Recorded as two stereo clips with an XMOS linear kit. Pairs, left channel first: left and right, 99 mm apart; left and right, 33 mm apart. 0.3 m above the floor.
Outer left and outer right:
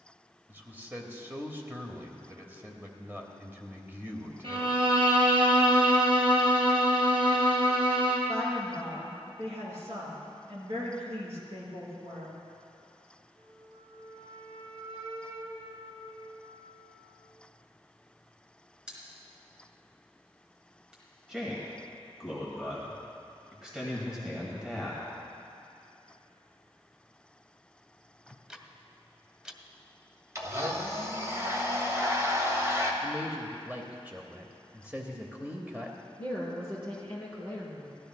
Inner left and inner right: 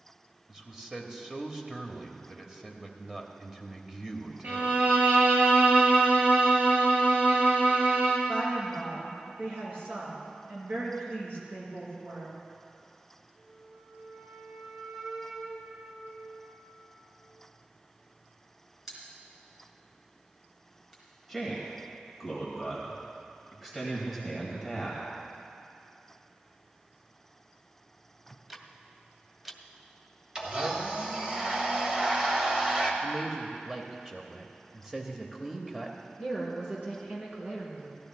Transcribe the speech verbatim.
This was said so sternly that it sent McNutt into an ague of terror. By and by they had a son, and very pleased they both were. Jane, glowed Bud, extending his hand to Tad. The Major liked Joe Webb and says he's a clean-cut, hero with a dynamic layer move.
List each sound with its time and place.
0.5 s a man speaking: 20° right (ahead or behind), 1.1 m
4.4 s a violin: 55° right (ahead or behind), 2 m
8.3 s a woman speaking: 75° right (ahead or behind), 4 m
13.4 s a flute: 55° right (ahead or behind), 4.5 m
18.9 s a pop: 10° right (ahead or behind), 3.5 m
21.3 s a man speaking: 5° right (ahead or behind), 1.9 m
28.3 s ticking: 5° right (ahead or behind), 0.8 m
30.4 s a blender: 25° right (ahead or behind), 1.4 m
33.0 s a man speaking: 15° right (ahead or behind), 0.9 m
36.2 s a woman speaking: 55° right (ahead or behind), 5 m